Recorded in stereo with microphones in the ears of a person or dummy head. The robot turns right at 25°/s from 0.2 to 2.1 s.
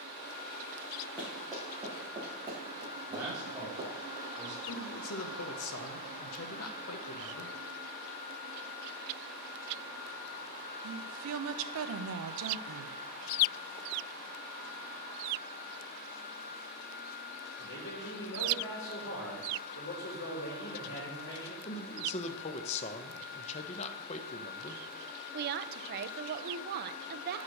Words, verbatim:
That's all. Let's go to the port side and check it out quickly. You feel much better now, don't you? To the poet's song and check it out quite remember. We ought to pray for what we want. That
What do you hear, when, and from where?
1.2 s running footsteps: 10° left (ahead or behind), 4 m; by 3.9 s 35° right (ahead or behind), 5.5 m
3.1 s a man speaking: 5° right (ahead or behind), 3 m
4.7 s a man speaking: 85° left, 0.8 m
10.8 s a woman speaking: 75° right (ahead or behind), 0.7 m
17.6 s a man speaking: 65° left (ahead or behind), 3 m
21.6 s a man speaking: 35° left (ahead or behind), 0.9 m
25.3 s a woman speaking: 50° right (ahead or behind), 0.6 m